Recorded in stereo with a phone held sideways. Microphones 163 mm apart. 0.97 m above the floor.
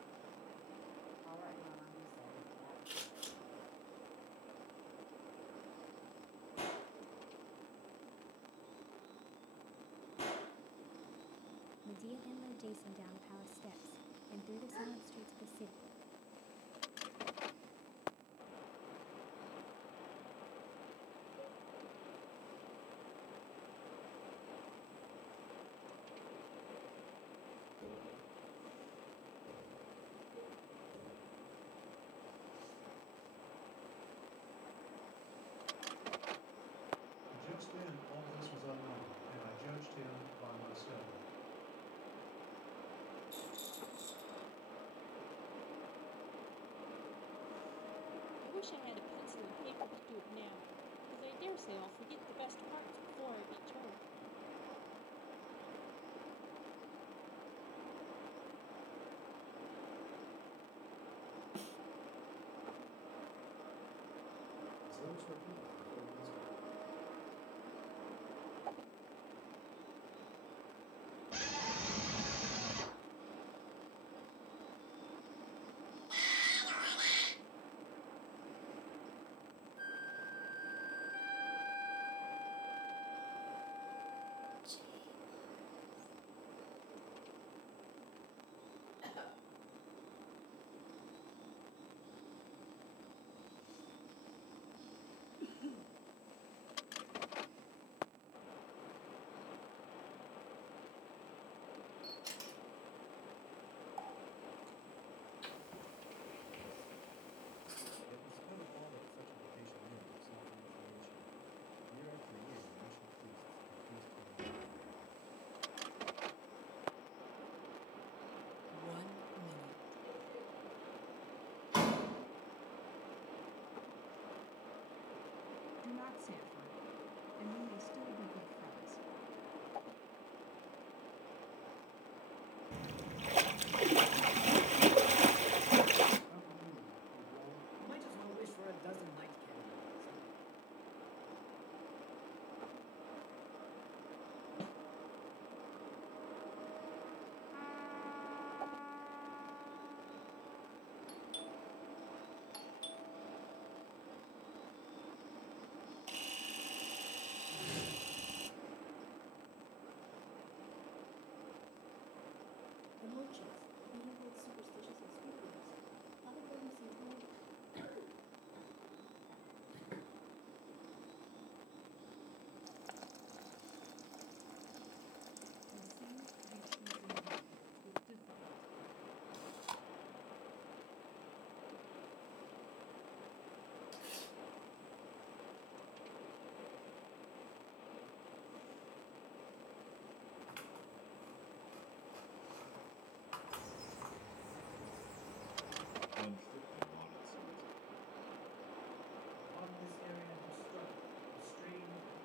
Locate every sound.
1.2 s a woman speaking: 5° left (ahead or behind), 3 m
2.9 s scissors: 10° right (ahead or behind), 5.5 m
6.6 s a gunshot: 40° left (ahead or behind), 1.7 m
11.8 s a woman speaking: centre (ahead or behind), 0.6 m
14.7 s a gasp: 30° left (ahead or behind), 7.5 m
21.4 s a cowbell: 30° left (ahead or behind), 1.3 m
27.8 s tapping: 65° right (ahead or behind), 6 m
30.4 s a cowbell: 35° right (ahead or behind), 5 m
37.3 s a man speaking: 20° left (ahead or behind), 5.5 m
43.3 s a rattle: 20° right (ahead or behind), 2.5 m
48.4 s a woman speaking: 35° left (ahead or behind), 0.5 m
61.5 s a snare drum: 40° right (ahead or behind), 0.6 m
64.9 s a man speaking: centre (ahead or behind), 4 m
71.3 s a scream: 40° right (ahead or behind), 1.6 m
76.1 s a shout: 30° right (ahead or behind), 1.3 m
79.8 s a flute: 30° right (ahead or behind), 0.6 m
81.1 s a trumpet: 70° right (ahead or behind), 2.0 m
84.7 s whispering: 25° right (ahead or behind), 2.5 m
89.0 s a cough: 30° left (ahead or behind), 6 m
95.4 s a cough: 75° left (ahead or behind), 1.6 m
102.0 s a camera shutter: 25° right (ahead or behind), 4 m
104.0 s a running tap: 35° right (ahead or behind), 0.8 m
105.4 s writing: 5° left (ahead or behind), 4 m
108.1 s a man speaking: 65° left (ahead or behind), 1.3 m
114.4 s dishes clattering: 50° right (ahead or behind), 0.9 m
118.7 s a woman speaking: 35° right (ahead or behind), 0.9 m
120.0 s a door slam: 25° right (ahead or behind), 5 m
125.8 s a woman speaking: 15° right (ahead or behind), 1.3 m
132.7 s a splash: 45° right (ahead or behind), 0.5 m
136.3 s a man speaking: 50° right (ahead or behind), 1.1 m
137.8 s a man speaking: 80° right, 2.5 m
144.6 s a snare drum: 40° left (ahead or behind), 0.7 m
147.5 s a trumpet: 5° left (ahead or behind), 1.4 m
151.1 s a doorbell: 20° left (ahead or behind), 1.6 m
156.1 s a camera shutter: 45° right (ahead or behind), 0.6 m
157.5 s a whoosh: 65° left (ahead or behind), 3.5 m
163.0 s a woman speaking: 45° right (ahead or behind), 2.5 m
167.3 s running footsteps: 80° right, 5.5 m; by 170.1 s 55° right (ahead or behind), 3.5 m
172.6 s boiling: 20° right (ahead or behind), 0.6 m
175.7 s a woman speaking: 60° right (ahead or behind), 1.8 m
179.3 s chewing: 30° right (ahead or behind), 1.2 m
183.9 s tearing paper: 55° left (ahead or behind), 5.5 m
190.5 s scissors: 55° right (ahead or behind), 1.8 m
193.5 s a bird: 5° right (ahead or behind), 3.5 m
196.1 s a man speaking: 60° left (ahead or behind), 1.3 m
199.4 s a man speaking: 40° left (ahead or behind), 5 m